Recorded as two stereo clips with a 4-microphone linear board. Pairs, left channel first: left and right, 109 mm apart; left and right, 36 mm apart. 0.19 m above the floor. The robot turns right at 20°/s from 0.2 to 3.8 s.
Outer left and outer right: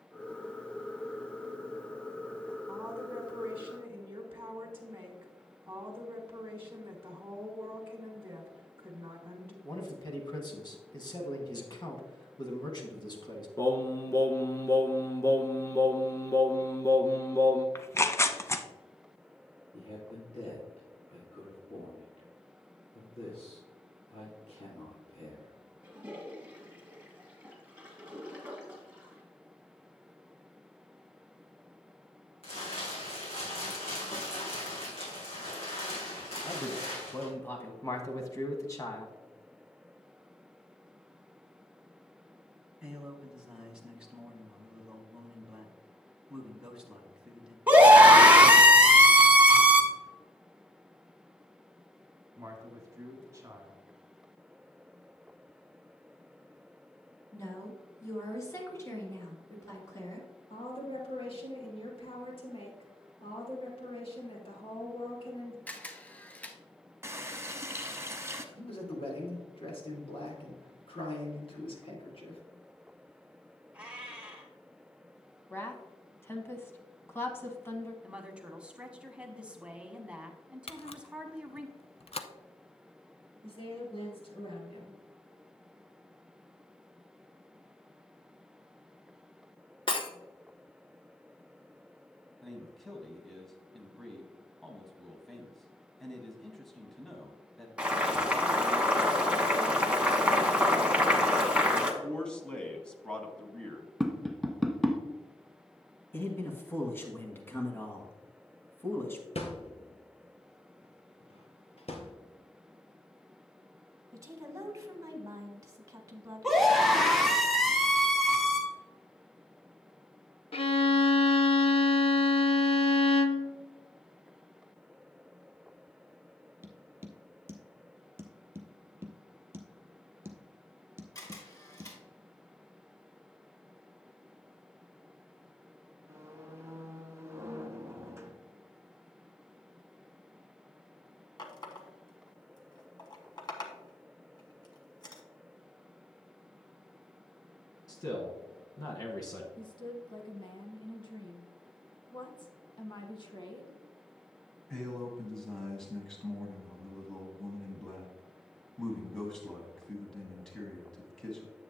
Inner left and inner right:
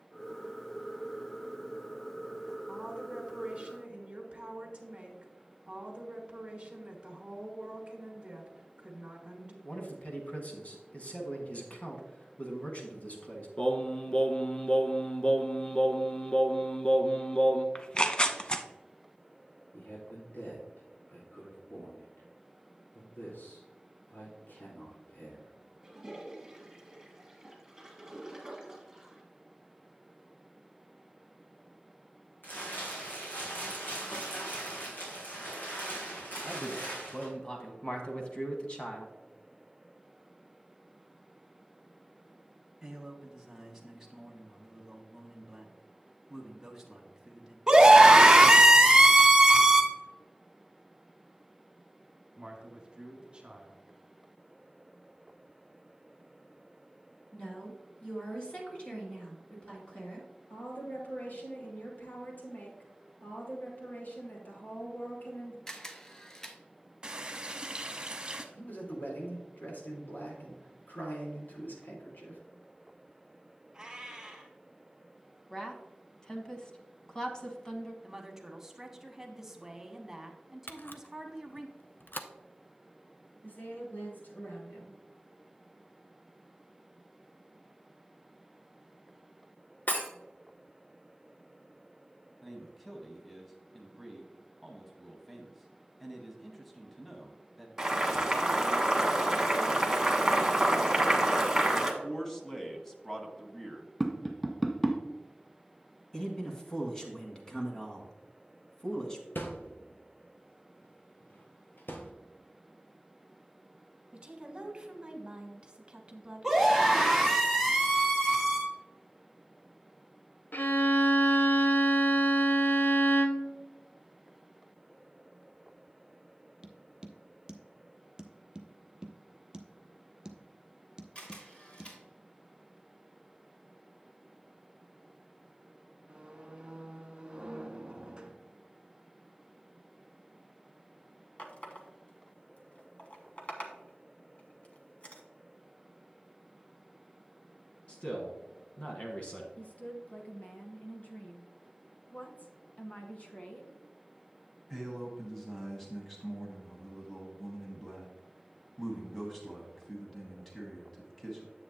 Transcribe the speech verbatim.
All the reparation in your power to make, all the reparation that the whole world can invent, could not undo. One of the petty princes is settling his account with a merchant of this place. Boom, boom, boom, boom, boom, boom, boom, boom. The dead I could have borne, but this I cannot bear. Boiling popular. Martha withdrew with the child. Hale opened his eyes next morning on the little old woman in black, moving ghost-like through the day. Martha withdrew with the child. No, you are a secretary now, replied Clara. All the reparation in your power to make, all the reparation that the whole world can invent. He was at the wedding, dressed in black and crying into his handkerchief. Wrath, tempest, claps of thunder. The mother turtle stretched her head this way and that until there was hardly a wrinkle. Isaiah glanced around him. The name of Kilby is, in the breed, almost world famous, and it is interesting to know that four slaves brought up the rear. It had been a foolish whim to come at all. Foolish. You take a load from my mind, said Captain Blood. Still, not every sight. He stood like a man in a dream. What? Am I betrayed? Hale opened his eyes next morning on the little old woman in black, moving ghost-like through the dim interior to the kitchen.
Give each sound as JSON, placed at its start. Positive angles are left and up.
{"t": 2.7, "sound": "a woman speaking", "side_deg": -10, "distance_m": 1.3}
{"t": 9.6, "sound": "a man speaking", "side_deg": 40, "distance_m": 1.7}
{"t": 13.6, "sound": "singing", "side_deg": 25, "distance_m": 0.7}
{"t": 17.8, "sound": "tearing paper", "side_deg": 25, "distance_m": 0.5}
{"t": 19.7, "sound": "a man speaking", "side_deg": 65, "distance_m": 3.5}
{"t": 25.8, "sound": "a toilet flushing", "side_deg": -10, "distance_m": 2.5}
{"t": 32.4, "sound": "crumpling", "side_deg": 60, "distance_m": 3.5}
{"t": 36.5, "sound": "a man speaking", "side_deg": 20, "distance_m": 1.1}
{"t": 37.8, "sound": "a man speaking", "side_deg": 30, "distance_m": 1.4}
{"t": 42.8, "sound": "a man speaking", "side_deg": -5, "distance_m": 1.2}
{"t": 47.7, "sound": "a scream", "side_deg": -15, "distance_m": 1.8}
{"t": 52.4, "sound": "a man speaking", "side_deg": -30, "distance_m": 1.7}
{"t": 57.3, "sound": "a woman speaking", "side_deg": 30, "distance_m": 3.0}
{"t": 60.5, "sound": "a woman speaking", "side_deg": 55, "distance_m": 3.0}
{"t": 65.7, "sound": "a camera shutter", "side_deg": 15, "distance_m": 0.8}
{"t": 67.0, "sound": "a running tap", "side_deg": -25, "distance_m": 0.7}
{"t": 68.5, "sound": "a man speaking", "side_deg": 60, "distance_m": 3.5}
{"t": 73.7, "sound": "a cat meowing", "side_deg": -10, "distance_m": 2.0}
{"t": 75.5, "sound": "a woman speaking", "side_deg": 20, "distance_m": 1.2}
{"t": 78.0, "sound": "a woman speaking", "side_deg": -10, "distance_m": 1.1}
{"t": 80.7, "sound": "a camera shutter", "side_deg": 65, "distance_m": 0.6}
{"t": 83.4, "sound": "a woman speaking", "side_deg": 60, "distance_m": 3.5}
{"t": 89.9, "sound": "breaking glass", "side_deg": 50, "distance_m": 1.1}
{"t": 92.4, "sound": "a man speaking", "side_deg": 5, "distance_m": 1.0}
{"t": 97.8, "sound": "boiling", "side_deg": -10, "distance_m": 1.4}
{"t": 102.0, "sound": "a man speaking", "side_deg": 10, "distance_m": 1.3}
{"t": 104.0, "sound": "tapping", "side_deg": 0, "distance_m": 0.7}
{"t": 106.1, "sound": "a man speaking", "side_deg": 20, "distance_m": 1.7}
{"t": 109.3, "sound": "a thud", "side_deg": 65, "distance_m": 1.2}
{"t": 114.1, "sound": "a woman speaking", "side_deg": -30, "distance_m": 1.4}
{"t": 116.4, "sound": "a scream", "side_deg": 0, "distance_m": 1.1}
{"t": 120.5, "sound": "a violin", "side_deg": 60, "distance_m": 0.6}
{"t": 126.6, "sound": "tapping", "side_deg": -20, "distance_m": 0.8}
{"t": 131.2, "sound": "a camera shutter", "side_deg": 35, "distance_m": 3.0}
{"t": 136.1, "sound": "a squeak", "side_deg": -25, "distance_m": 0.8}
{"t": 141.4, "sound": "a running tap", "side_deg": 40, "distance_m": 1.2}
{"t": 147.9, "sound": "a man speaking", "side_deg": 35, "distance_m": 1.3}
{"t": 149.6, "sound": "a woman speaking", "side_deg": 45, "distance_m": 1.3}
{"t": 154.7, "sound": "a man speaking", "side_deg": 5, "distance_m": 1.2}